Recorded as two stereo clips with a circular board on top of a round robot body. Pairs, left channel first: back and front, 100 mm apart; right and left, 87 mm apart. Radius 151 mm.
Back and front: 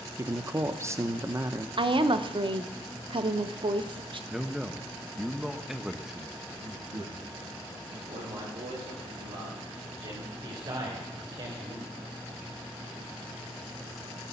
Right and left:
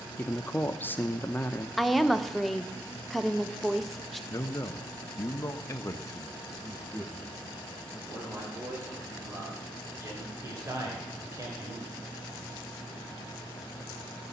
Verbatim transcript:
Even the corpse seemed to matter. I am afraid, Karim McCoy. No, no, you're not everything. You're good. One of my boys, uh, Jim, he's dying. I can't move.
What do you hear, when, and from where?
0.2 s a man speaking: 40° right, 0.8 m
1.8 s a woman speaking: straight ahead, 1.0 m
4.3 s a man speaking: 80° right, 0.8 m
6.6 s a man speaking: straight ahead, 8.5 m
8.1 s a man speaking: 30° left, 9 m
10.4 s a man speaking: 45° left, 2.5 m